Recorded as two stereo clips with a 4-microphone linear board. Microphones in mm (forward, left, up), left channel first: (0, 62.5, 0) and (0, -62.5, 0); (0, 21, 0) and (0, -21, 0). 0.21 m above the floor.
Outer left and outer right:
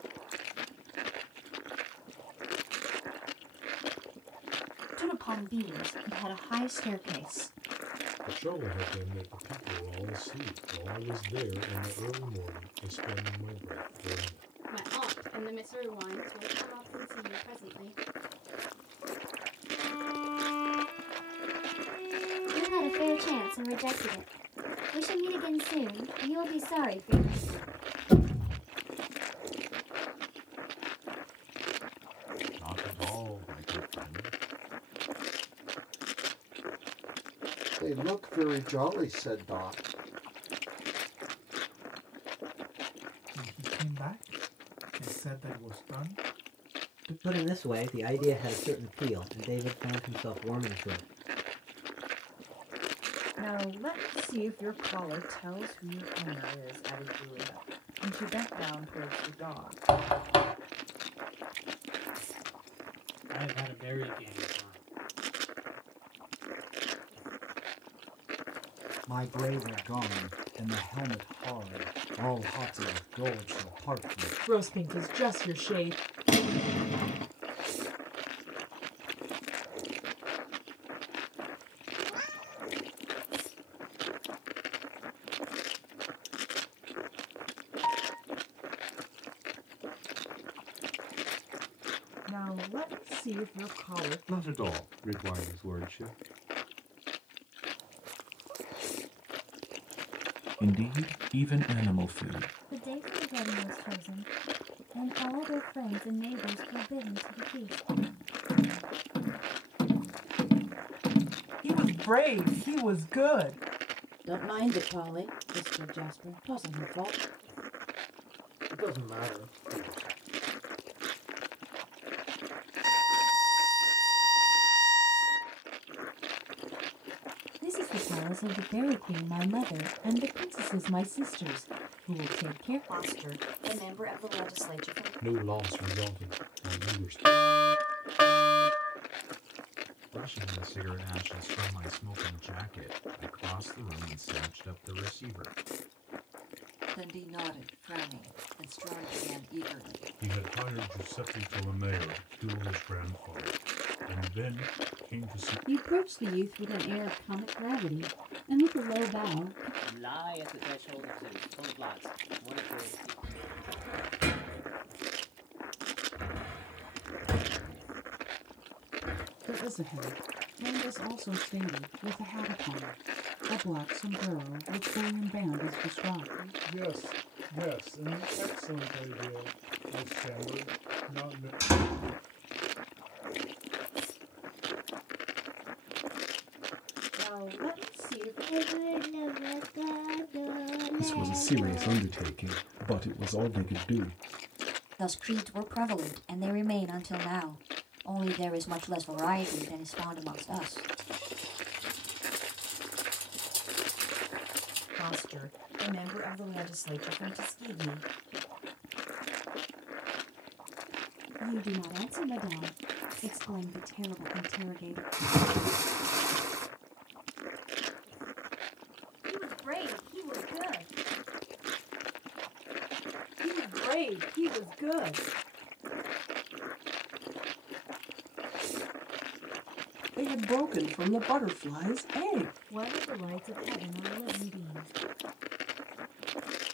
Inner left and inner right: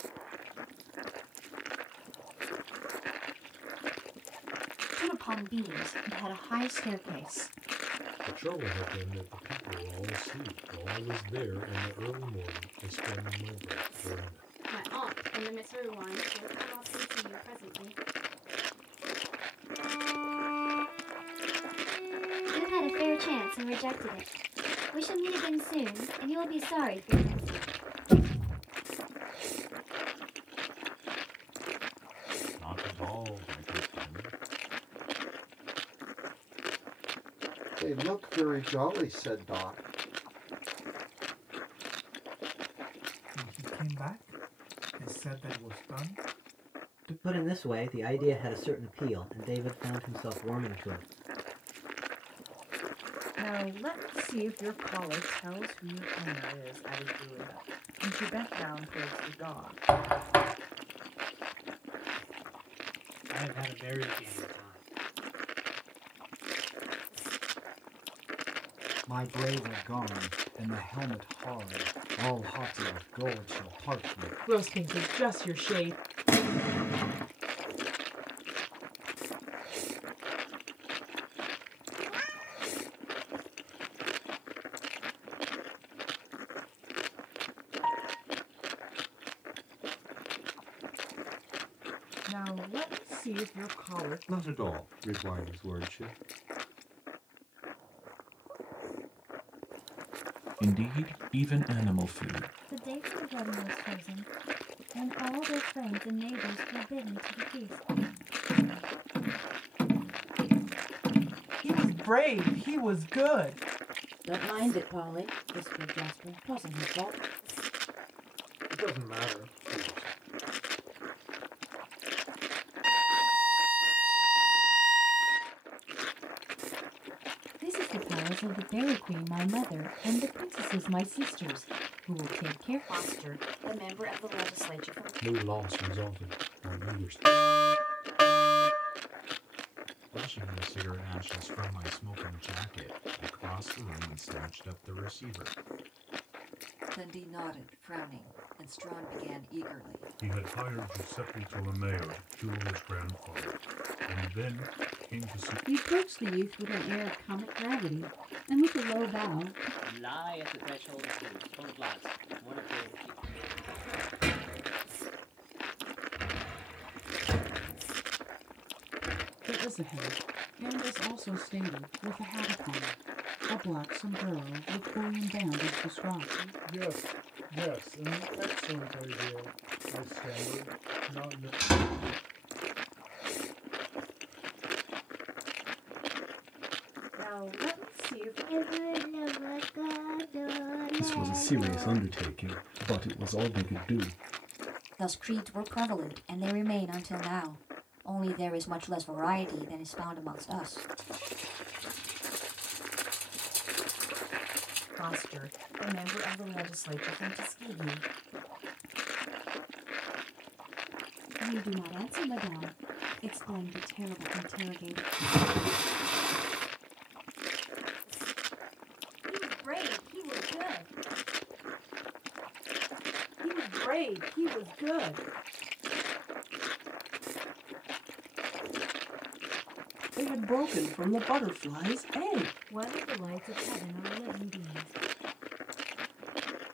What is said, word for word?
Put upon beams, it had a high staircase. The trouble had been that the people were all asleep while I was there in the early morning and spending my breath there. My aunt and the Miss Irwines will come up and see me presently. You had a fair chance and rejected it. We shall meet again soon, and you will be sorry for your mistake. Not at all, my good friend. They look very jolly, said Dot. When he came back and said that it was done. Put in this way, the idea had a certain appeal, and David found himself warming to it. Now, let me see if your collar tells who your owner is, added Julia, and she bent down towards the dog. I have had a very easy time. My brave are gone, and the helmet hard, all haughty of gold shall part me. Rose Pink is just your shade. Now, let me see if your collar... Not at all, replied his lordship. Indeed, even animal food. The date for the wedding was chosen, and all their friends and neighbors were bidden to the feast. He was brave. He was good. Don't mind it, Polly, whispered Jasper. It wasn't his fault. It doesn't matter. Of the Fairy Queen, my mother, and the princesses, my sisters, who will take care. Foster, the member of the legislature. No loss resulted on either side. Brushing the cigarette ashes from my smoking jacket, I crossed the room and snatched up the receiver. Dundee nodded, frowning, and Strawn began eagerly. He had hired Giuseppe Tolomeo, Julia's grandfather, and then came to see... He approached the youth with an air of comic gravity, and with a low bow... Lie at the threshold of the old lads. One of the... It was a head, Candace also stated, with a hat upon, a black sombrero, which William Band is described. Yes, yes, an excellent idea, I stammered, not in the... This was a serious undertaking, but it was all they could do. Thus creeds were prevalent, and they remain until now. Only there is much less variety than is found amongst us. Foster, a member of the legislature from Tuskegee. You do not answer, madame. It's going to be terrible interrogating. He was good. They had broken from the butterfly's egg. What are the lights of heaven on living beings?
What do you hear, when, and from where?
5.0 s a woman speaking: 15° left (ahead or behind), 1.7 m; by 7.5 s 5° right (ahead or behind), 1.5 m
8.3 s a man speaking: 55° right (ahead or behind), 2.5 m
14.7 s a woman speaking: 50° right (ahead or behind), 2.5 m
19.7 s a violin: 45° right (ahead or behind), 2.5 m
22.5 s a woman speaking: 20° left (ahead or behind), 1.4 m
27.1 s a thud: 5° left (ahead or behind), 0.9 m
32.6 s a man speaking: 15° left (ahead or behind), 1.6 m
37.8 s a man speaking: 25° right (ahead or behind), 1.6 m
43.4 s a man speaking: 50° right (ahead or behind), 2.5 m
47.2 s a man speaking: 25° right (ahead or behind), 2.5 m
53.4 s a woman speaking: 15° left (ahead or behind), 1.2 m
59.9 s knocking: 50° left (ahead or behind), 1.0 m
63.3 s a man speaking: 40° right (ahead or behind), 2 m
69.1 s a man speaking: 25° left (ahead or behind), 1.0 m
74.5 s a woman speaking: 25° right (ahead or behind), 1.8 m
76.3 s a gunshot: 80° left, 0.6 m
82.0 s a cat meowing: 35° right (ahead or behind), 1.4 m
87.8 s a piano: 25° left (ahead or behind), 0.5 m
92.3 s a woman speaking: 25° right (ahead or behind), 2 m
94.3 s a man speaking: 10° left (ahead or behind), 1.1 m
100.6 s a man speaking: 15° left (ahead or behind), 0.9 m
102.7 s a woman speaking: 20° left (ahead or behind), 1.2 m
107.9 s a rattle: 35° left (ahead or behind), 0.6 m
111.6 s a woman speaking: 15° left (ahead or behind), 1.0 m
114.3 s a woman speaking: 35° right (ahead or behind), 2 m
118.7 s a man speaking: 35° right (ahead or behind), 1.6 m
122.8 s a violin: 25° right (ahead or behind), 0.6 m
127.6 s a woman speaking: 20° right (ahead or behind), 1.1 m
132.9 s a woman speaking: 30° right (ahead or behind), 1.6 m
135.2 s a man speaking: 35° right (ahead or behind), 2.5 m
137.2 s a fire alarm: 10° right (ahead or behind), 2.5 m
140.1 s a man speaking: 15° right (ahead or behind), 1.7 m
146.9 s a woman speaking: centre (ahead or behind), 1.5 m
150.2 s a man speaking: 50° right (ahead or behind), 2.5 m
155.7 s a woman speaking: 60° right (ahead or behind), 2.5 m
159.8 s a man speaking: 25° right (ahead or behind), 1.1 m
163.2 s a cupboard door: 20° right (ahead or behind), 1.1 m
169.5 s a woman speaking: 20° right (ahead or behind), 2.5 m
176.4 s a man speaking: 50° right (ahead or behind), 2.5 m
181.6 s a door slam: 20° right (ahead or behind), 1.4 m
187.2 s a woman speaking: 45° right (ahead or behind), 1.5 m
188.5 s singing: 65° left (ahead or behind), 1.0 m
191.0 s a man speaking: 25° left (ahead or behind), 1.0 m
195.0 s a woman speaking: 5° left (ahead or behind), 1.3 m
201.0 s frying: 40° right (ahead or behind), 2 m
205.0 s a woman speaking: 50° right (ahead or behind), 2.5 m
211.4 s a woman speaking: 25° right (ahead or behind), 2.5 m
215.1 s a splash: 25° right (ahead or behind), 0.6 m
219.3 s a woman speaking: 5° left (ahead or behind), 1.5 m
223.4 s a woman speaking: 40° right (ahead or behind), 2 m
230.2 s a woman speaking: centre (ahead or behind), 1.2 m
232.7 s a woman speaking: 20° right (ahead or behind), 2.0 m